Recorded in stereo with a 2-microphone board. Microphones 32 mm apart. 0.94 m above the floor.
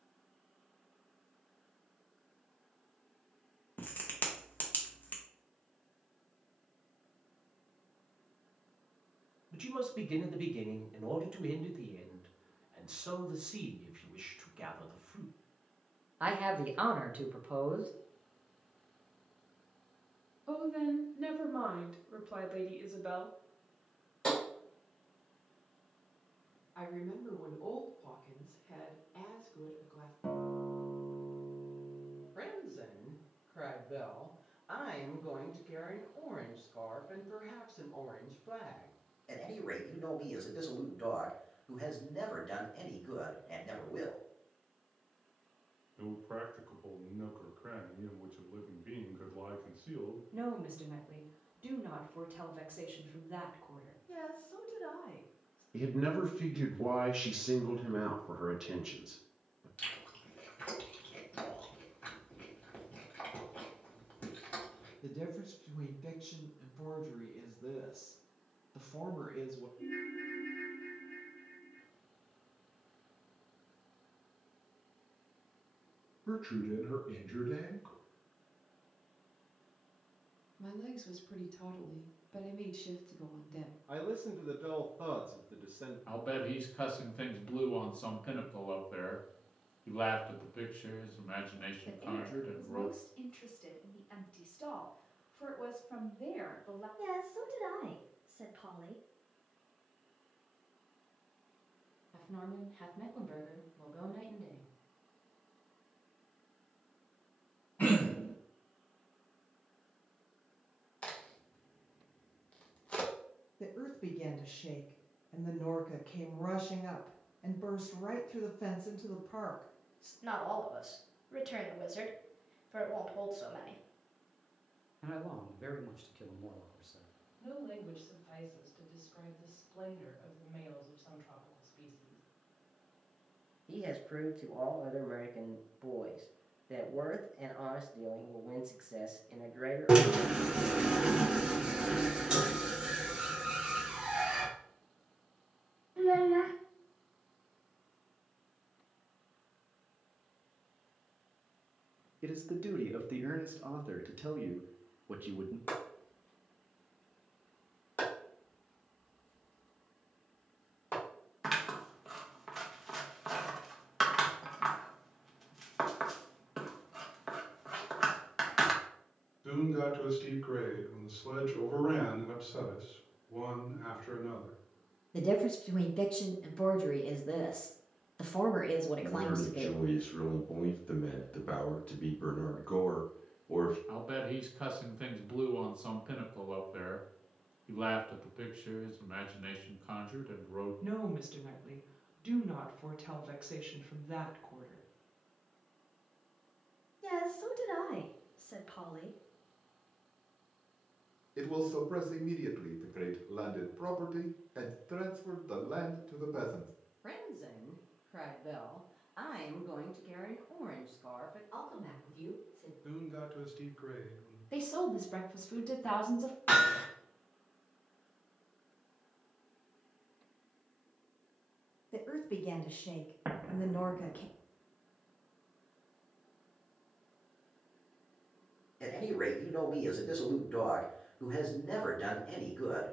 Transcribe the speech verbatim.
But you must begin at the beginning in order to end at the end, and sow the seed if you wish to gather the fruit. I have the honor to propose." "Oh, then, never mind," replied Lady Isabel. I remember when old Hawkins had as good a glass. "Crimson!" cried Belle. "I am going to carry an orange scarf and perhaps an orange flag." "At any rate, you know me as a dissolute dog who has never done any good and never will." "No practicable nook or cranny in which a living being could lie concealed." "No, Mister Knightley, do not foretell vexation from that quarter." "Yes, so did I." He had never figured why she singled him out for her attentions. The difference between fiction and forgery is this. The former is what... Gertrude and her injured ankle. My legs was pretty toddly, but I made shift to go on deck. I listened to the dull thuds of the descent. I'll bet he's cussing things blue on some pinnacle up there. He laughed at the pictures imagination but conjured Eric and was wrote... most interested in the empty stall, for it was from there the la- Yes, so did I, said Polly. Half Norman, half Mecklenburger, will go night and day. The earth began to shake, and the Norca came rushing up and burst right through the fence into the park. Not all of us, returned the Wizard, for it won't hold so many. And I longed very much to kill a more Corsair. No language suffices to describe the splendor of the males of some tropical species. He has proved to all other American boys that worth and honest dealing will win success in a greater... It is the duty of the earnest author to tell you what you wouldn't... Soon got to a steep grade when the sledge overran and upset us, one after another. The difference between fiction and forgery is this. The former is what it claims to be. Julius really believed the man devoured to be Bernard Gore, or if... I'll bet he's cussing things blue on some pinnacle up there. He laughed at the pictures imagination conjured and wrote... No, Mister Knightley, do not foretell vexation from that quarter. Yes, so did I, said Polly. It will suppress immediately the great landed property and transfer the land to the peasants. Crimson, cried Belle, I am going to carry an orange scarf and... I'll come back with you, said... Soon got to a steep grade when... They sold this breakfast food to thousands of... The earth began to shake, and the Norca came... At any rate, you know me as a dissolute dog who has never done any good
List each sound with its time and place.
3.8 s a crack: 65° left (ahead or behind), 0.6 m
9.5 s a man speaking: 25° right (ahead or behind), 0.8 m
16.2 s a man speaking: 45° right (ahead or behind), 0.6 m
20.5 s a woman speaking: 25° right (ahead or behind), 0.8 m
24.2 s tapping: 35° left (ahead or behind), 1.6 m
26.8 s a woman speaking: 50° left (ahead or behind), 1.5 m
30.2 s a guitar: 20° left (ahead or behind), 0.6 m
32.4 s a woman speaking: 5° left (ahead or behind), 1.1 m
39.3 s a man speaking: 25° left (ahead or behind), 1.3 m
46.0 s a man speaking: 45° right (ahead or behind), 0.9 m
50.3 s a woman speaking: 70° right (ahead or behind), 0.9 m
54.1 s a woman speaking: 45° left (ahead or behind), 0.9 m
55.7 s a man speaking: 15° right (ahead or behind), 0.6 m
59.8 s chewing: 50° left (ahead or behind), 1.1 m
65.0 s a woman speaking: 5° left (ahead or behind), 0.6 m
69.8 s a ringtone: 55° left (ahead or behind), 1.5 m
76.3 s a man speaking: 5° right (ahead or behind), 1.7 m
80.6 s a woman speaking: 25° left (ahead or behind), 0.8 m
83.9 s a man speaking: 65° right (ahead or behind), 0.5 m
86.1 s a man speaking: 45° left (ahead or behind), 1.0 m
91.8 s a woman speaking: 40° left (ahead or behind), 1.6 m
97.0 s a woman speaking: 45° right (ahead or behind), 0.6 m
102.1 s a woman speaking: 40° left (ahead or behind), 1.3 m
107.8 s throat clearing: 60° left (ahead or behind), 1.5 m
111.0 s a crack: 40° left (ahead or behind), 0.8 m
113.6 s a woman speaking: 35° left (ahead or behind), 0.5 m
120.2 s a woman speaking: 10° right (ahead or behind), 1.0 m
125.0 s a man speaking: 5° right (ahead or behind), 0.5 m
127.4 s a woman speaking: 75° left (ahead or behind), 1.9 m
133.7 s a man speaking: 25° right (ahead or behind), 0.7 m
139.9 s a drill: 30° right (ahead or behind), 0.9 m
146.0 s a child speaking: 35° right (ahead or behind), 0.7 m
152.2 s a man speaking: 70° right (ahead or behind), 0.6 m
155.7 s chopping: 85° left, 1.4 m
161.4 s scissors: centre (ahead or behind), 0.6 m
167.7 s a snare drum: 80° left, 1.8 m
169.4 s a man speaking: 15° right (ahead or behind), 1.3 m
175.1 s a woman speaking: 30° left (ahead or behind), 0.5 m
179.0 s a man speaking: 40° left (ahead or behind), 0.7 m
183.9 s a man speaking: 30° right (ahead or behind), 0.9 m
190.8 s a woman speaking: 30° right (ahead or behind), 1.0 m
197.0 s a woman speaking: 30° left (ahead or behind), 0.7 m
201.4 s a man speaking: 35° right (ahead or behind), 0.8 m
207.0 s a woman speaking: 5° left (ahead or behind), 0.6 m
211.5 s a woman speaking: 80° left, 1.7 m
212.8 s a man speaking: centre (ahead or behind), 0.7 m
214.5 s a woman speaking: 35° left (ahead or behind), 0.8 m
216.5 s hammering: 75° left (ahead or behind), 1.9 m
221.9 s a woman speaking: 55° left (ahead or behind), 0.7 m
223.2 s an explosion: 70° right (ahead or behind), 0.7 m
228.8 s a man speaking: 25° left (ahead or behind), 1.6 m